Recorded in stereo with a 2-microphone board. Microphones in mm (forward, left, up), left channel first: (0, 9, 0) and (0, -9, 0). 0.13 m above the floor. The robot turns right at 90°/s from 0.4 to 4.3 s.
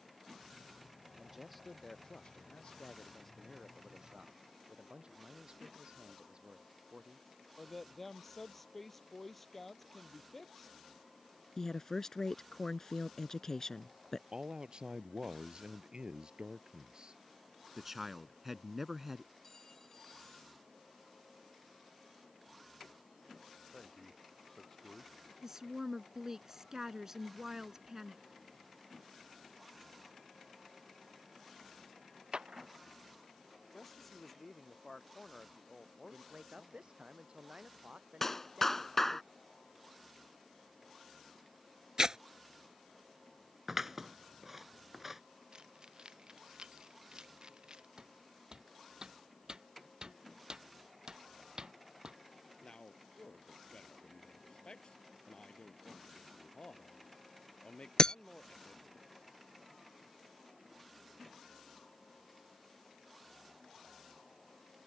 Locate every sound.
1.2 s a man speaking: 30° right; by 7.3 s 110° right
7.6 s a woman speaking: 10° left (ahead or behind)
11.6 s a woman speaking: 30° left (ahead or behind)
14.3 s a man speaking: 55° right (ahead or behind)
17.8 s a man speaking: 15° right (ahead or behind)
19.4 s a clink: 20° left (ahead or behind)
23.7 s a man speaking: 25° left (ahead or behind)
25.4 s a woman speaking: 30° right (ahead or behind)
32.3 s a clap: 60° right (ahead or behind)
33.7 s a man speaking: 10° left (ahead or behind)
36.0 s a man speaking: 70° right (ahead or behind)
38.2 s a clap: 20° left (ahead or behind)
42.0 s tearing paper: 40° right (ahead or behind)
43.7 s scissors: 20° right (ahead or behind)
45.5 s keys jangling: 55° right (ahead or behind)
48.0 s footsteps: 50° right (ahead or behind)
52.6 s a man speaking: 60° left (ahead or behind)
58.0 s breaking glass: 50° left (ahead or behind)